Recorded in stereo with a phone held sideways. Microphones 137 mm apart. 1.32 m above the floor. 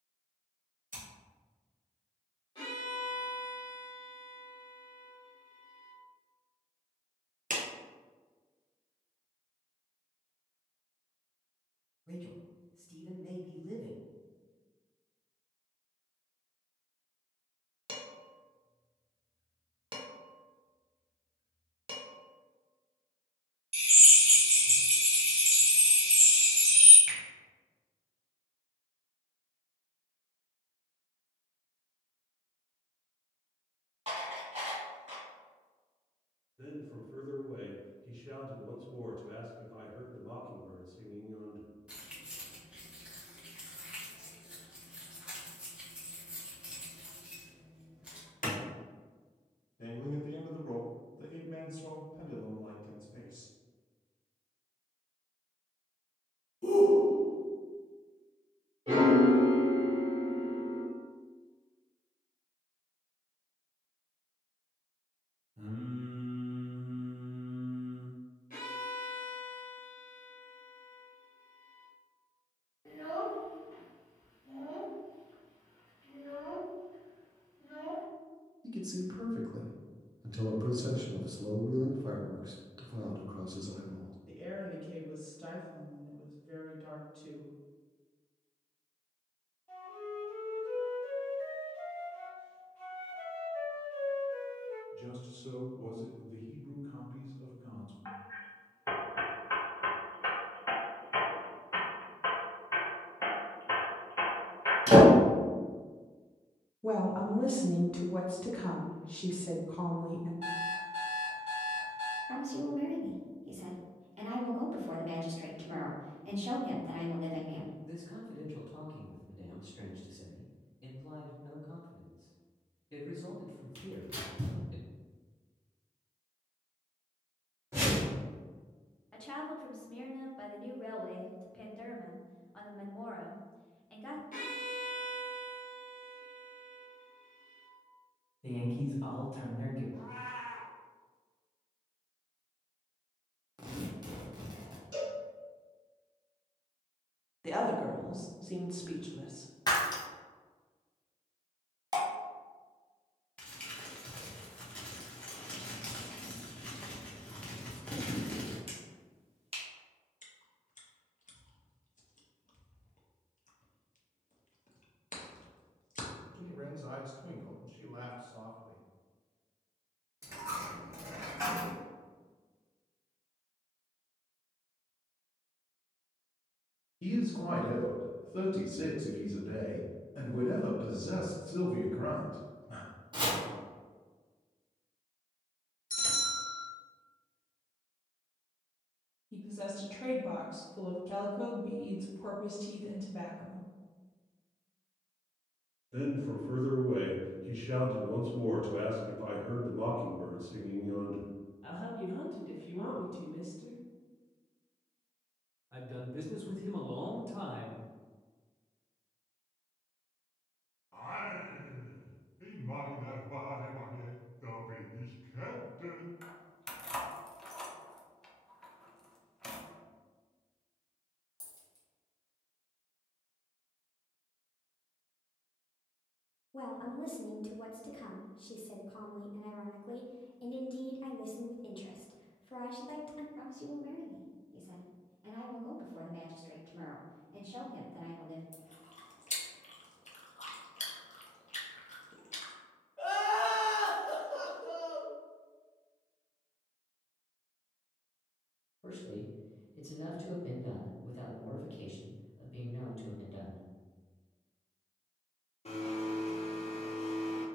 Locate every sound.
0.9 s scissors: 75° right (ahead or behind), 1.0 m
2.5 s a violin: 30° left (ahead or behind), 1.2 m
7.5 s a clap: 70° right (ahead or behind), 0.6 m
12.1 s a man speaking: 5° left (ahead or behind), 1.0 m
17.9 s dishes clattering: 40° right (ahead or behind), 0.6 m
23.7 s a drill: 50° right (ahead or behind), 0.8 m
27.1 s a finger snap: 10° right (ahead or behind), 1.1 m
34.1 s dishes clattering: 50° right (ahead or behind), 1.7 m
36.6 s a man speaking: 25° right (ahead or behind), 0.9 m
41.9 s keys jangling: 10° right (ahead or behind), 0.8 m
48.4 s a clap: 75° left (ahead or behind), 0.8 m
49.8 s a man speaking: 85° left, 1.0 m
56.6 s a shout: 65° left (ahead or behind), 1.1 m
58.9 s a piano: 45° right (ahead or behind), 1.4 m
65.6 s singing: 60° right (ahead or behind), 0.7 m
68.5 s a violin: 80° left, 0.9 m
72.8 s a child speaking: 25° left (ahead or behind), 0.9 m
78.6 s a man speaking: 30° right (ahead or behind), 0.7 m
84.3 s a woman speaking: 5° left (ahead or behind), 1.0 m
89.7 s a flute: 15° left (ahead or behind), 0.9 m
94.9 s a man speaking: 55° right (ahead or behind), 1.2 m
98.0 s hammering: 25° left (ahead or behind), 0.6 m
104.9 s a door slam: 55° right (ahead or behind), 1.5 m
106.8 s a woman speaking: 10° left (ahead or behind), 0.5 m
110.4 s an alarm clock: 50° right (ahead or behind), 1.7 m
112.3 s a woman speaking: 55° right (ahead or behind), 1.1 m
117.8 s a man speaking: 30° left (ahead or behind), 1.2 m
123.8 s tearing paper: 45° right (ahead or behind), 1.8 m
127.7 s a whoosh: 20° right (ahead or behind), 0.9 m
129.1 s a woman speaking: 10° left (ahead or behind), 0.8 m
134.3 s a violin: 70° left (ahead or behind), 0.6 m
138.4 s a man speaking: 50° left (ahead or behind), 1.2 m
139.9 s a cat meowing: 30° left (ahead or behind), 0.6 m
143.6 s tearing paper: 30° right (ahead or behind), 0.7 m
144.9 s a cowbell: 35° right (ahead or behind), 1.7 m
147.4 s a woman speaking: 5° left (ahead or behind), 0.7 m
149.7 s breaking glass: 30° left (ahead or behind), 0.6 m
151.9 s dripping: 30° right (ahead or behind), 0.5 m
153.4 s crumpling: 10° left (ahead or behind), 0.8 m
158.7 s a finger snap: 45° right (ahead or behind), 0.7 m
160.2 s chewing: 65° left (ahead or behind), 0.6 m
166.3 s a man speaking: 30° right (ahead or behind), 1.1 m
170.2 s a dropped coin: 20° right (ahead or behind), 1.0 m
177.0 s a man speaking: 55° left (ahead or behind), 0.7 m
183.1 s chopping: 35° right (ahead or behind), 0.8 m
185.9 s a bell: 70° left (ahead or behind), 0.9 m
189.3 s a woman speaking: 20° left (ahead or behind), 0.6 m
195.9 s a man speaking: 55° right (ahead or behind), 1.3 m
201.6 s a woman speaking: 45° left (ahead or behind), 1.3 m
205.7 s a man speaking: 20° right (ahead or behind), 0.9 m
210.9 s singing: 20° left (ahead or behind), 0.6 m
216.2 s keys jangling: 5° left (ahead or behind), 0.5 m
221.4 s a dropped coin: 25° left (ahead or behind), 0.8 m
226.5 s a woman speaking: 40° left (ahead or behind), 0.7 m
233.4 s a woman speaking: 30° right (ahead or behind), 0.9 m
238.5 s chewing: 60° left (ahead or behind), 0.6 m
243.0 s crying: 10° left (ahead or behind), 1.1 m
248.8 s a man speaking: 50° left (ahead or behind), 1.1 m
255.7 s a blender: 50° left (ahead or behind), 0.5 m